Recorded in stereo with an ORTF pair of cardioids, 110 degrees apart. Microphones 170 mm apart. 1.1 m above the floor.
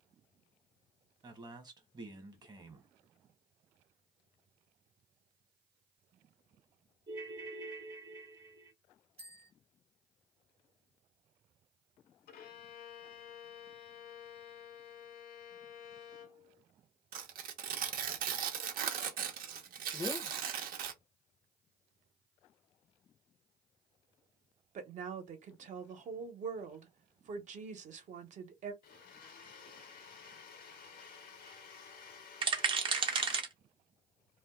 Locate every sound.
1.2 s a man speaking: 25° right, 1.1 m
7.1 s a ringtone: 25° right, 1.1 m
9.2 s a bell: 35° right, 1.3 m
12.3 s a violin: 70° left, 0.9 m
17.1 s tearing paper: 60° right, 0.8 m
19.9 s a man speaking: 20° left, 0.7 m
24.8 s a woman speaking: 45° right, 1.0 m
28.8 s a blender: 65° left, 1.2 m
32.4 s a rattle: 30° right, 0.8 m